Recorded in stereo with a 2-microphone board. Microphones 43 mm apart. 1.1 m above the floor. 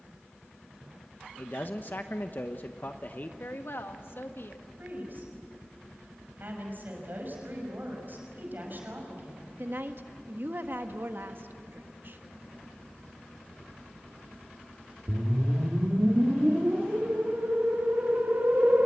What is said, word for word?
A dozen Sacramentos had caught the hate. Very well, so be it. Freeze. Having said those three words, he dashed off again. The knight, you have had your last privilege.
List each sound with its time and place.
1.4 s a man speaking: 50° left (ahead or behind), 0.9 m
3.4 s a woman speaking: 65° left (ahead or behind), 1.8 m
4.8 s a woman speaking: 50° right (ahead or behind), 6 m
9.6 s a woman speaking: 55° right (ahead or behind), 1.8 m
15.1 s a whoosh: 50° right (ahead or behind), 2.5 m